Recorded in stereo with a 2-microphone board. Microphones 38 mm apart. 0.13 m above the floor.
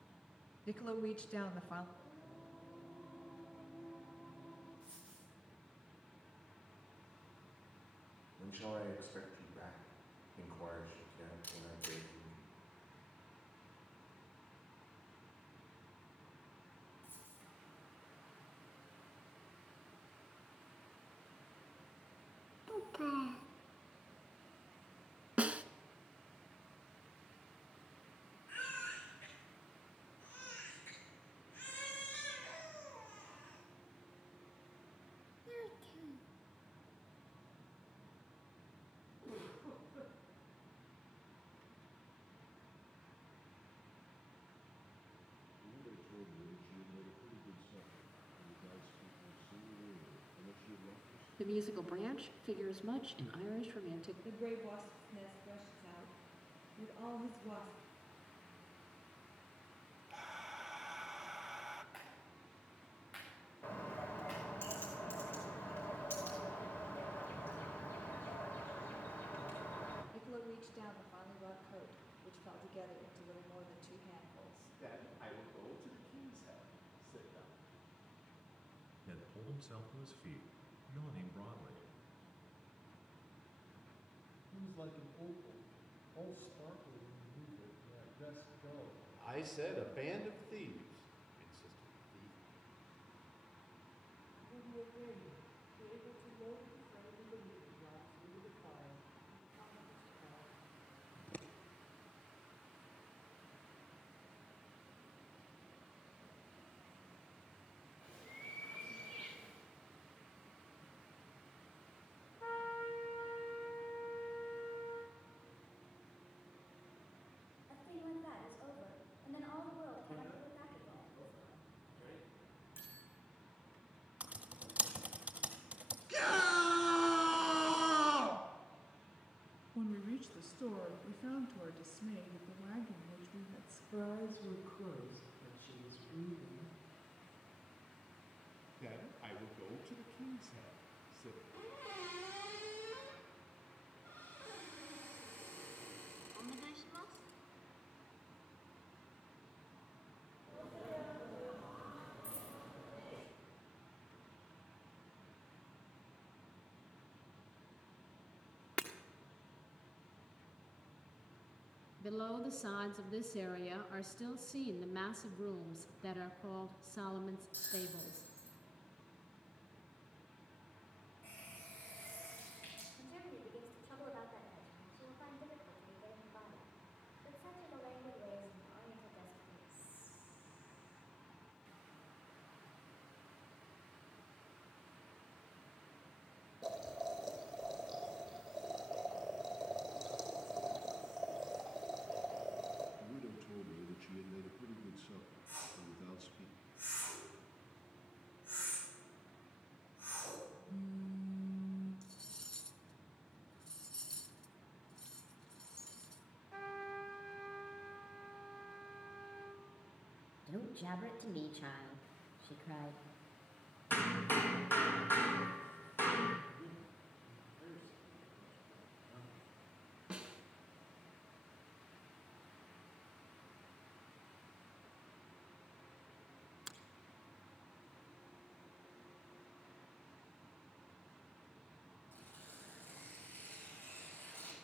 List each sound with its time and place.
0.7 s a woman speaking: 35° left (ahead or behind), 1.4 m
2.0 s singing: 15° left (ahead or behind), 8.5 m
4.8 s a dropped coin: 35° left (ahead or behind), 9.5 m
8.4 s a man speaking: 75° left (ahead or behind), 5.5 m
11.4 s a camera shutter: 65° left (ahead or behind), 3 m
17.0 s a dropped coin: 90° left, 5 m
22.7 s a child speaking: 5° left (ahead or behind), 0.6 m
25.4 s a snare drum: 35° right (ahead or behind), 0.5 m
28.5 s a baby crying: 85° left, 8 m
35.5 s a child speaking: centre (ahead or behind), 1.0 m
39.2 s a giggle: 45° left (ahead or behind), 8.5 m
45.6 s a man speaking: 60° left (ahead or behind), 3.5 m
51.4 s a woman speaking: 15° right (ahead or behind), 1.3 m
54.2 s a woman speaking: 10° right (ahead or behind), 3.5 m
60.1 s breathing: 10° right (ahead or behind), 0.5 m
61.9 s a clap: 15° left (ahead or behind), 10 m
63.6 s a bird: 90° left, 3 m
70.1 s a woman speaking: 25° left (ahead or behind), 3.5 m
74.8 s a man speaking: 30° left (ahead or behind), 7.5 m
79.0 s a man speaking: 20° right (ahead or behind), 1.8 m
84.5 s a man speaking: 65° left (ahead or behind), 4 m
89.2 s a man speaking: 5° left (ahead or behind), 3 m
94.3 s a woman speaking: 80° left, 8 m
101.2 s scissors: 55° left (ahead or behind), 1.2 m
108.0 s a bird: 40° left (ahead or behind), 3.5 m
112.4 s a trumpet: 75° left (ahead or behind), 6.5 m
117.7 s a woman speaking: 65° left (ahead or behind), 4.5 m
120.1 s a bicycle bell: 70° left (ahead or behind), 6.5 m
124.2 s typing on a keyboard: 45° right (ahead or behind), 1.3 m
126.1 s a scream: centre (ahead or behind), 1.8 m
129.8 s a woman speaking: 10° left (ahead or behind), 1.5 m
133.9 s a woman speaking: 70° left (ahead or behind), 6 m
138.8 s a man speaking: 5° right (ahead or behind), 3 m
141.5 s a squeak: 70° left (ahead or behind), 2.5 m
146.3 s a woman speaking: 15° right (ahead or behind), 1.5 m
150.5 s a sneeze: 5° left (ahead or behind), 3.5 m
152.2 s a dropped coin: 70° left (ahead or behind), 2.5 m
158.8 s breaking glass: 30° left (ahead or behind), 1.3 m
162.0 s a woman speaking: 15° left (ahead or behind), 1.2 m
167.5 s a bell: 75° left (ahead or behind), 6 m
171.2 s a running tap: 75° left (ahead or behind), 6.5 m
173.0 s a woman speaking: 75° left (ahead or behind), 6.5 m
179.7 s whispering: 80° left, 6 m
186.6 s boiling: centre (ahead or behind), 3 m
193.0 s a man speaking: 20° left (ahead or behind), 1.8 m
195.5 s a whoosh: 80° left, 10 m
200.7 s a phone buzzing: 25° left (ahead or behind), 7.5 m
202.0 s cutlery clinking: 20° left (ahead or behind), 0.7 m
206.5 s a trumpet: 5° left (ahead or behind), 1.7 m
210.5 s a woman speaking: 45° left (ahead or behind), 2.5 m
213.9 s hammering: 70° left (ahead or behind), 2.0 m
216.5 s a man speaking: 70° left (ahead or behind), 4.5 m
220.1 s a snare drum: 25° right (ahead or behind), 1.4 m
226.7 s a finger snap: centre (ahead or behind), 1.0 m
232.1 s tearing paper: 65° left (ahead or behind), 4 m